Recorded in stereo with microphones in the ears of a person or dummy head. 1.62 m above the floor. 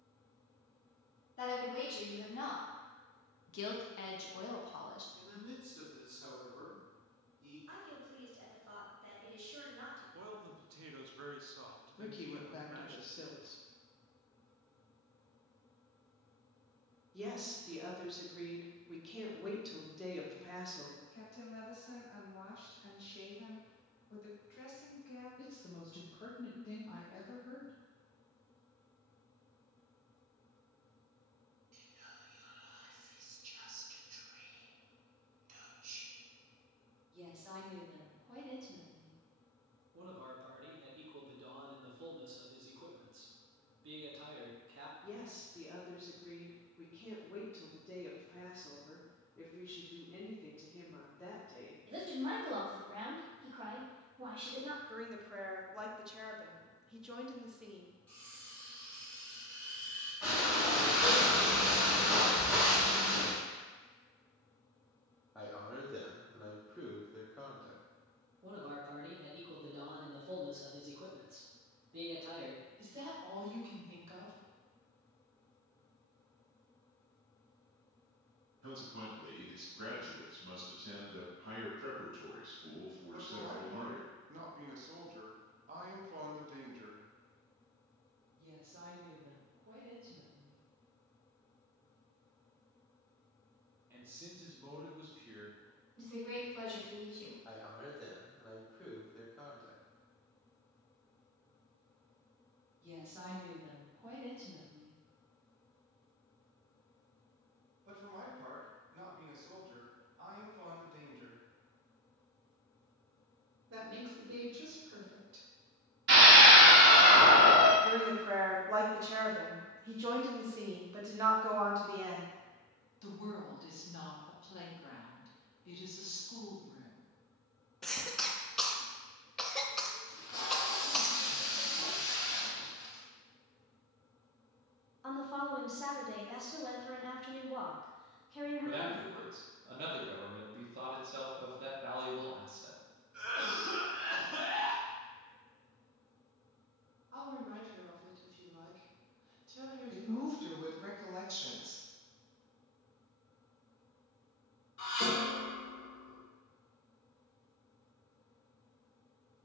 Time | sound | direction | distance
1.4 | a woman speaking | 55° left (ahead or behind) | 1.1 m
3.5 | a woman speaking | 65° left (ahead or behind) | 0.6 m
5.2 | a man speaking | 55° right (ahead or behind) | 1.4 m
7.7 | a woman speaking | 65° right (ahead or behind) | 1.3 m
10.1 | a man speaking | 75° right (ahead or behind) | 0.5 m
12.0 | a woman speaking | 35° left (ahead or behind) | 0.9 m
17.1 | a woman speaking | centre (ahead or behind) | 0.9 m
21.1 | a woman speaking | 60° left (ahead or behind) | 1.9 m
25.4 | a woman speaking | 30° left (ahead or behind) | 0.7 m
31.7 | whispering | 45° right (ahead or behind) | 0.9 m
37.1 | a woman speaking | 5° right (ahead or behind) | 1.4 m
39.9 | a man speaking | 70° right (ahead or behind) | 0.9 m
45.0 | a woman speaking | 20° left (ahead or behind) | 0.8 m
51.9 | a woman speaking | 30° right (ahead or behind) | 0.7 m
54.9 | a woman speaking | 5° right (ahead or behind) | 0.6 m
58.1 | cutlery clinking | 20° left (ahead or behind) | 1.8 m
60.2 | breathing | 5° right (ahead or behind) | 1.4 m
65.3 | a man speaking | 5° right (ahead or behind) | 0.5 m
68.4 | a man speaking | 35° right (ahead or behind) | 0.7 m
72.8 | a woman speaking | 20° right (ahead or behind) | 1.7 m
78.6 | a man speaking | 70° right (ahead or behind) | 1.6 m
83.1 | a man speaking | 45° right (ahead or behind) | 0.8 m
88.4 | a woman speaking | 35° right (ahead or behind) | 0.5 m
93.9 | a man speaking | 15° right (ahead or behind) | 0.8 m
96.0 | a woman speaking | 20° left (ahead or behind) | 1.9 m
97.5 | a man speaking | 10° left (ahead or behind) | 0.8 m
102.8 | a woman speaking | 20° right (ahead or behind) | 1.0 m
107.8 | a man speaking | 40° right (ahead or behind) | 1.5 m
113.7 | a woman speaking | 75° right (ahead or behind) | 1.3 m
116.1 | a scream | 65° right (ahead or behind) | 1.1 m
117.8 | a woman speaking | 25° right (ahead or behind) | 0.6 m
123.0 | a woman speaking | 70° left (ahead or behind) | 1.1 m
127.8 | a cough | 15° left (ahead or behind) | 0.5 m
130.1 | tape being pulled | 30° left (ahead or behind) | 0.8 m
135.0 | a woman speaking | 10° left (ahead or behind) | 0.9 m
138.7 | a man speaking | 55° right (ahead or behind) | 0.7 m
143.1 | a cough | 5° right (ahead or behind) | 0.8 m
147.1 | a woman speaking | 60° right (ahead or behind) | 1.3 m
149.9 | a woman speaking | 15° right (ahead or behind) | 1.9 m
154.8 | dishes clattering | 45° left (ahead or behind) | 1.2 m